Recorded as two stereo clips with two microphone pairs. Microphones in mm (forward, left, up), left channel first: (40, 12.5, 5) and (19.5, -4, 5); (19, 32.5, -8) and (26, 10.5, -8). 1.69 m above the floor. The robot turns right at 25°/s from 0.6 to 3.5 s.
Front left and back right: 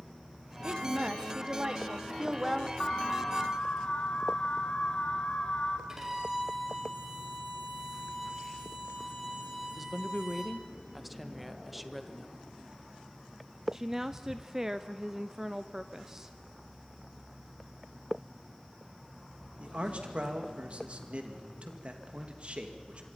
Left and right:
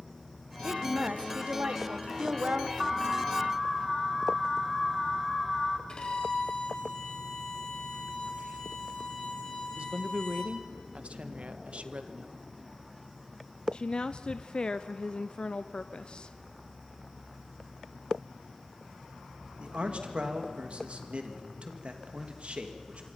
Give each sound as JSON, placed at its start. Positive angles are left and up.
{"t": 0.6, "sound": "a woman speaking", "azimuth_deg": -100, "distance_m": 1.5}
{"t": 2.8, "sound": "an alarm", "azimuth_deg": -5, "distance_m": 2.0}
{"t": 5.9, "sound": "a violin", "azimuth_deg": 155, "distance_m": 4.0}
{"t": 9.8, "sound": "a woman speaking", "azimuth_deg": -50, "distance_m": 1.4}
{"t": 13.7, "sound": "a woman speaking", "azimuth_deg": 150, "distance_m": 0.6}
{"t": 19.6, "sound": "a man speaking", "azimuth_deg": -100, "distance_m": 2.5}